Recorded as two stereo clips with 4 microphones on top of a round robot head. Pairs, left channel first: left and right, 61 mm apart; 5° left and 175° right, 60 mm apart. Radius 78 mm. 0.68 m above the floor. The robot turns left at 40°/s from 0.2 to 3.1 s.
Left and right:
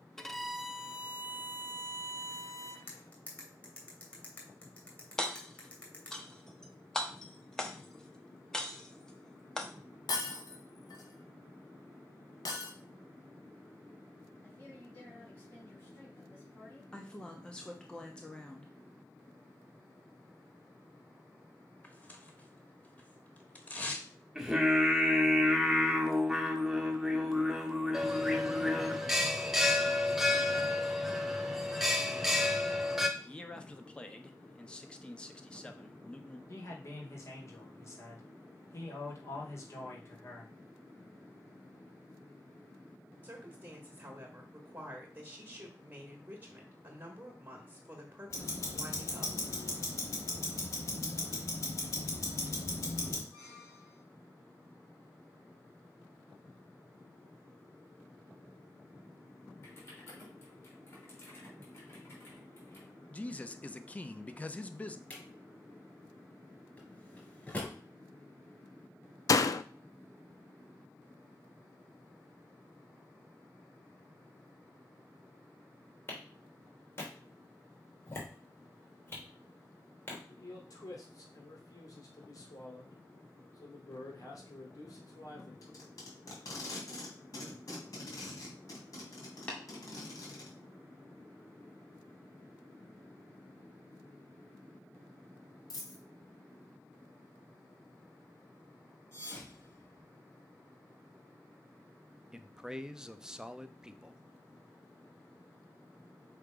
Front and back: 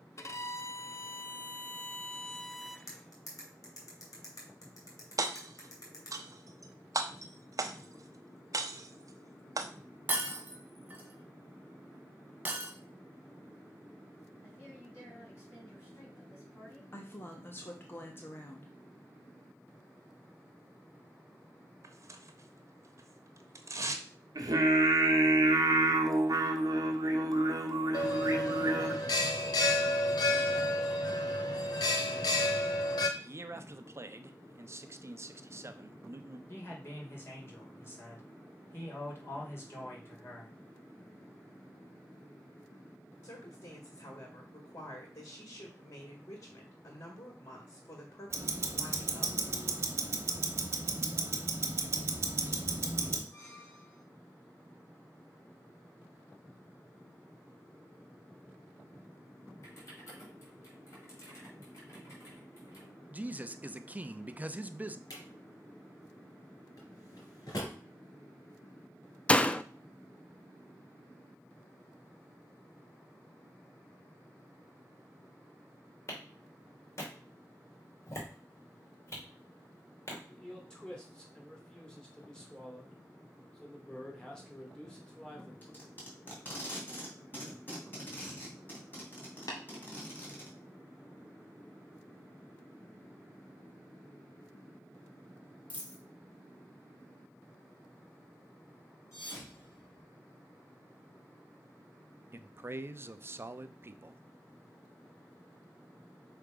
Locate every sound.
0.2 s a violin: 10° left, 0.9 m; by 2.8 s 95° right, 0.9 m
2.9 s cutlery clinking: 35° left, 2.5 m; by 6.2 s 25° left, 2.5 m
5.2 s hammering: 170° left, 0.8 m
10.1 s breaking glass: 120° left, 1.5 m
14.4 s a woman speaking: 50° left, 4 m
16.9 s a woman speaking: 20° left, 1.1 m
21.8 s tearing paper: 155° left, 1.2 m
24.4 s singing: 175° right, 1.1 m
27.9 s a bell: 5° right, 0.7 m
33.2 s a man speaking: 160° left, 0.8 m
36.5 s a man speaking: 50° left, 2.5 m
43.2 s a woman speaking: 30° right, 1.8 m
48.3 s ticking: 140° left, 0.9 m
53.3 s a squeak: 40° left, 4.5 m
59.6 s typing on a keyboard: 45° left, 3.5 m
63.1 s a man speaking: 140° left, 0.7 m
65.1 s a drawer: 25° left, 3 m
69.3 s a door slam: 70° left, 0.5 m
76.1 s a clap: 40° left, 2.5 m
80.3 s a man speaking: 80° left, 2.5 m
85.6 s tape being pulled: 60° left, 2.5 m
89.5 s tapping: 20° left, 2 m
95.7 s a dropped coin: 70° left, 2.5 m
99.1 s a thud: 45° left, 5 m
102.3 s a man speaking: 165° right, 0.6 m